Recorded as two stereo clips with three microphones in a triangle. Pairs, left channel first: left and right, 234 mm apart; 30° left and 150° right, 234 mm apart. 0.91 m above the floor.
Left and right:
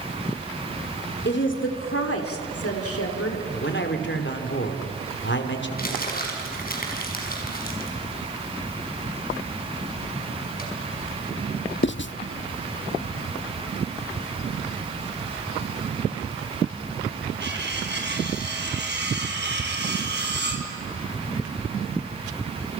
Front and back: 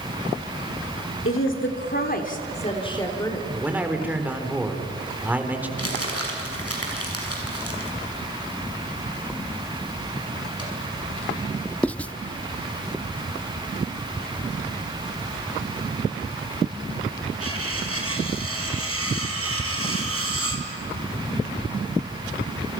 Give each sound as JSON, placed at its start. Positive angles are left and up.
{"t": 1.2, "sound": "a woman speaking", "azimuth_deg": 50, "distance_m": 3.0}
{"t": 3.5, "sound": "a man speaking", "azimuth_deg": 125, "distance_m": 3.0}
{"t": 5.8, "sound": "crumpling", "azimuth_deg": 40, "distance_m": 5.0}
{"t": 11.8, "sound": "writing", "azimuth_deg": 110, "distance_m": 0.5}
{"t": 17.4, "sound": "cutlery clinking", "azimuth_deg": -135, "distance_m": 4.5}